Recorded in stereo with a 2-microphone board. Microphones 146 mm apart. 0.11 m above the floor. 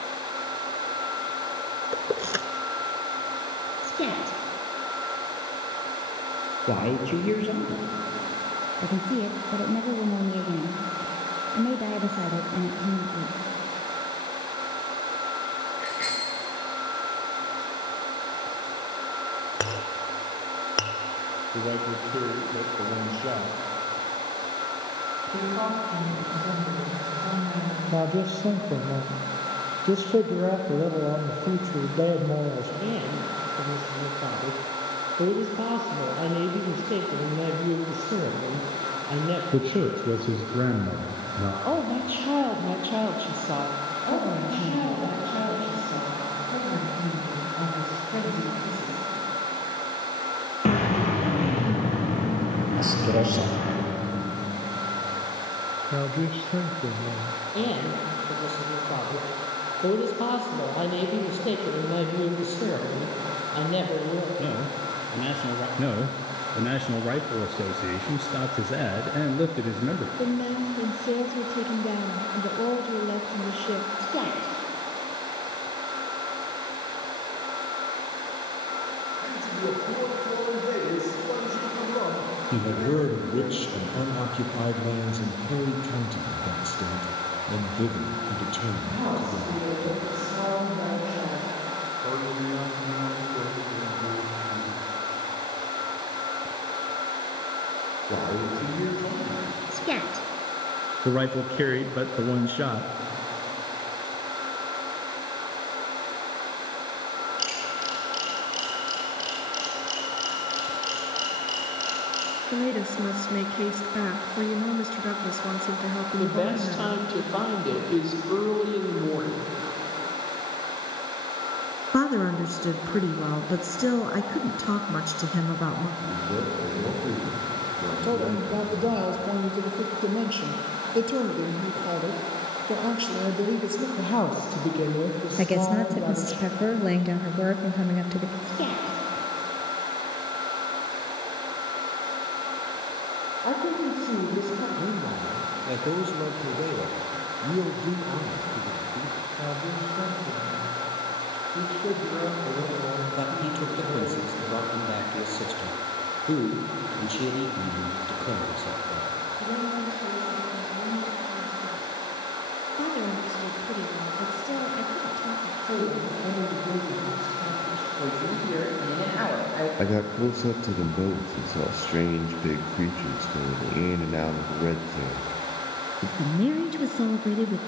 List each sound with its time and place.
1.9 s keys jangling: 20° right (ahead or behind), 0.8 m
3.8 s a woman speaking: 45° left (ahead or behind), 1.9 m
6.7 s a man speaking: 55° left (ahead or behind), 2.5 m
8.8 s a woman speaking: 10° left (ahead or behind), 1.6 m
15.8 s a bicycle bell: 10° left (ahead or behind), 8.5 m
19.6 s a clink: 25° left (ahead or behind), 0.7 m
21.5 s a man speaking: 30° right (ahead or behind), 3 m
25.3 s a woman speaking: 35° right (ahead or behind), 8.5 m
27.9 s a man speaking: 25° right (ahead or behind), 2.5 m
32.8 s a woman speaking: 55° right (ahead or behind), 2.5 m
39.5 s a man speaking: 40° right (ahead or behind), 1.5 m
41.6 s a woman speaking: 15° right (ahead or behind), 3.5 m
44.0 s a woman speaking: 80° left, 8 m
50.6 s a drill: 55° left (ahead or behind), 5.5 m
52.8 s a man speaking: 70° right (ahead or behind), 3.5 m
55.9 s a man speaking: 10° left (ahead or behind), 1.2 m
57.5 s a woman speaking: 50° left (ahead or behind), 4 m
64.4 s a man speaking: 55° left (ahead or behind), 2 m
65.8 s a man speaking: centre (ahead or behind), 1.3 m
70.2 s a woman speaking: 45° left (ahead or behind), 2.0 m
74.0 s a woman speaking: 25° left (ahead or behind), 4 m
79.2 s a man speaking: 55° left (ahead or behind), 7 m
82.5 s a man speaking: 40° left (ahead or behind), 3 m
88.8 s a woman speaking: 60° right (ahead or behind), 8.5 m
92.0 s a man speaking: 20° right (ahead or behind), 6.5 m
98.1 s a man speaking: 70° left (ahead or behind), 5.5 m
99.7 s a woman speaking: 5° left (ahead or behind), 1.6 m
101.0 s a man speaking: 15° right (ahead or behind), 1.3 m
107.4 s a camera shutter: 70° right (ahead or behind), 3.5 m
112.5 s a woman speaking: 10° left (ahead or behind), 1.3 m
116.2 s a woman speaking: 5° left (ahead or behind), 4 m
121.9 s a woman speaking: 20° left (ahead or behind), 1.4 m
126.0 s a man speaking: 10° right (ahead or behind), 5.5 m
128.0 s a woman speaking: 35° right (ahead or behind), 2.5 m
134.0 s a woman speaking: 35° left (ahead or behind), 2.5 m
135.4 s a woman speaking: centre (ahead or behind), 1.8 m
138.4 s a woman speaking: 70° left (ahead or behind), 3.5 m
143.4 s a woman speaking: 70° left (ahead or behind), 4.5 m
144.8 s a man speaking: 40° right (ahead or behind), 2.5 m
149.4 s a man speaking: 15° left (ahead or behind), 5.5 m
153.2 s a man speaking: 40° left (ahead or behind), 4 m
159.4 s a woman speaking: 70° left (ahead or behind), 4.5 m
162.8 s a woman speaking: 55° left (ahead or behind), 2.5 m
165.6 s a woman speaking: 40° left (ahead or behind), 9.5 m
168.0 s a man speaking: 20° left (ahead or behind), 6 m
169.8 s a man speaking: 20° left (ahead or behind), 1.7 m
176.2 s a woman speaking: 5° right (ahead or behind), 1.2 m